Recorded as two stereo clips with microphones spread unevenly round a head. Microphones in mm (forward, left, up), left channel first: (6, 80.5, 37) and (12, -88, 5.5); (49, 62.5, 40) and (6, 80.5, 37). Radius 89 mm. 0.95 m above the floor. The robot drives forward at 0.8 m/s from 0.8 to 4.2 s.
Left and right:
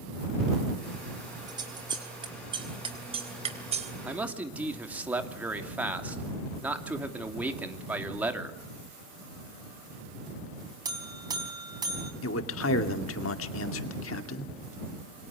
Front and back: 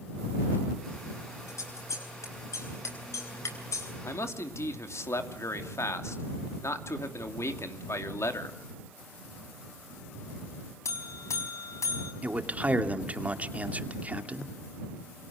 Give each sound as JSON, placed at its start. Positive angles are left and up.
{"t": 1.5, "sound": "scissors", "azimuth_deg": -20, "distance_m": 4.5}
{"t": 4.0, "sound": "a man speaking", "azimuth_deg": -10, "distance_m": 3.0}
{"t": 10.8, "sound": "a buzzer", "azimuth_deg": -20, "distance_m": 3.0}
{"t": 12.2, "sound": "a man speaking", "azimuth_deg": 100, "distance_m": 2.5}